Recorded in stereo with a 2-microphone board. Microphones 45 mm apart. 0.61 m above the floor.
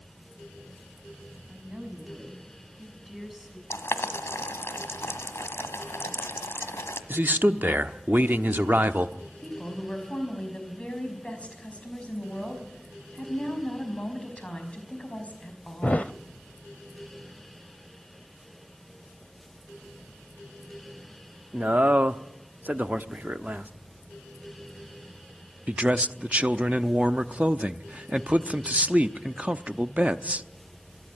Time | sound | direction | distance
1.5 | a woman speaking | 15° right (ahead or behind) | 5.5 m
3.7 | boiling | 75° left (ahead or behind) | 1.6 m
7.1 | a man speaking | 50° right (ahead or behind) | 1.0 m
9.4 | a woman speaking | 25° left (ahead or behind) | 5 m
15.8 | a thud | 35° left (ahead or behind) | 0.5 m
21.5 | a man speaking | 40° right (ahead or behind) | 0.8 m
25.7 | a man speaking | 35° right (ahead or behind) | 0.7 m